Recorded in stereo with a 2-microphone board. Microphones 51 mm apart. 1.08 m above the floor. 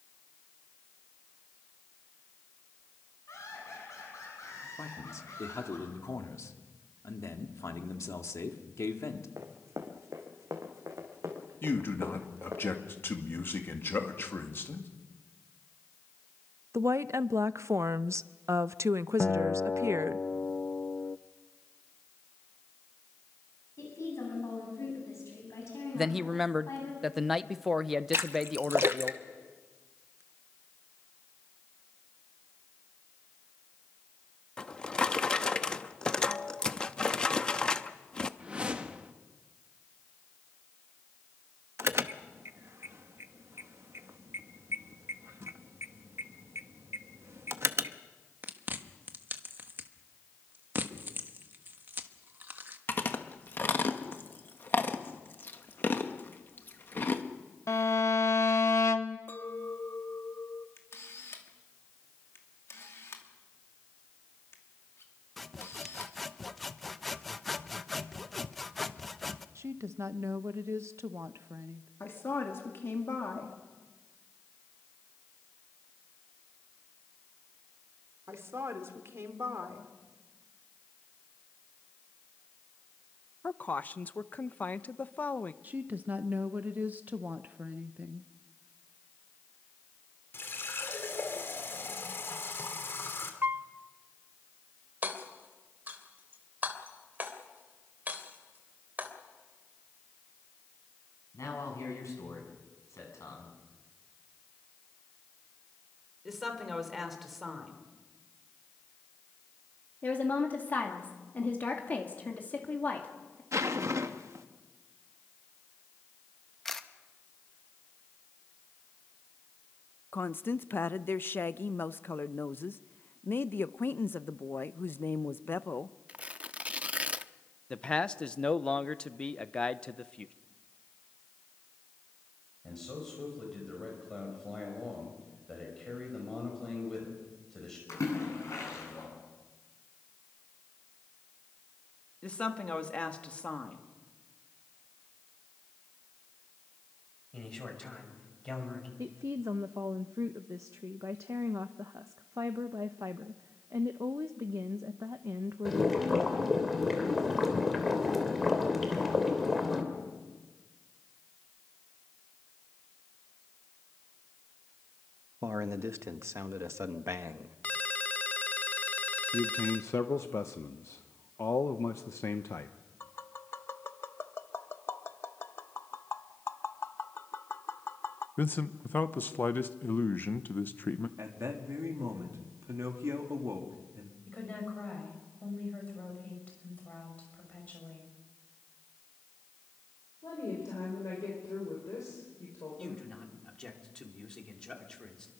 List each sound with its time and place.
3.3 s laughter: 90° left, 7.5 m; by 5.8 s 80° left, 8.5 m
4.8 s a man speaking: 70° left (ahead or behind), 1.8 m
9.4 s running footsteps: 60° right (ahead or behind), 3 m; by 12.6 s 65° right (ahead or behind), 6 m
11.6 s a man speaking: 50° left (ahead or behind), 2 m
16.7 s a woman speaking: 65° right (ahead or behind), 0.5 m
19.2 s a guitar: 25° left (ahead or behind), 0.6 m
23.8 s a woman speaking: 70° left (ahead or behind), 7 m
25.9 s a man speaking: 5° right (ahead or behind), 0.6 m
28.1 s a splash: 55° right (ahead or behind), 1.0 m
34.6 s a drawer: 15° left (ahead or behind), 0.7 m
38.4 s a whoosh: 20° right (ahead or behind), 1.4 m
41.8 s an alarm: 60° right (ahead or behind), 0.9 m
48.4 s chewing: 40° right (ahead or behind), 1.4 m
52.9 s chewing: 45° left (ahead or behind), 1.4 m
57.7 s a violin: 70° left (ahead or behind), 0.9 m
59.3 s a clink: 50° left (ahead or behind), 1.2 m
60.8 s a camera shutter: 55° left (ahead or behind), 2.5 m
65.4 s sawing: 5° left (ahead or behind), 0.9 m
69.5 s a woman speaking: 60° right (ahead or behind), 0.9 m
72.0 s a woman speaking: 50° left (ahead or behind), 2 m
78.3 s a woman speaking: 60° right (ahead or behind), 2.5 m
83.4 s a woman speaking: 30° left (ahead or behind), 0.7 m
85.6 s a woman speaking: 35° right (ahead or behind), 0.8 m
90.3 s a running tap: 50° left (ahead or behind), 2.5 m
93.4 s a piano: 50° right (ahead or behind), 1.0 m
95.0 s hammering: 35° right (ahead or behind), 2.5 m
101.3 s a man speaking: 75° left (ahead or behind), 7.5 m
106.2 s a woman speaking: centre (ahead or behind), 3.5 m
110.0 s a woman speaking: 35° left (ahead or behind), 2 m
113.5 s a zipper: 80° right, 1.2 m
116.7 s a camera shutter: 10° left (ahead or behind), 1.2 m
120.1 s a woman speaking: 45° left (ahead or behind), 0.5 m
126.1 s tearing paper: 25° right (ahead or behind), 0.6 m
127.7 s a man speaking: 20° left (ahead or behind), 0.6 m
132.6 s a man speaking: 10° left (ahead or behind), 4.5 m
137.9 s a splash: 85° left, 9.5 m
142.2 s a woman speaking: 25° left (ahead or behind), 1.8 m
147.3 s a man speaking: 15° left (ahead or behind), 6 m
149.0 s a woman speaking: 70° right (ahead or behind), 0.7 m
155.7 s boiling: centre (ahead or behind), 3 m
165.4 s a man speaking: 60° right (ahead or behind), 1.0 m
167.6 s a ringtone: 30° left (ahead or behind), 0.7 m
169.3 s a man speaking: 60° left (ahead or behind), 0.7 m
173.0 s tapping: 50° left (ahead or behind), 0.8 m
178.4 s a man speaking: 40° left (ahead or behind), 0.9 m
181.2 s a man speaking: 80° right, 2 m
184.3 s a woman speaking: 30° left (ahead or behind), 6.5 m
190.2 s a woman speaking: 85° left, 5 m
192.8 s a man speaking: 15° left (ahead or behind), 3.5 m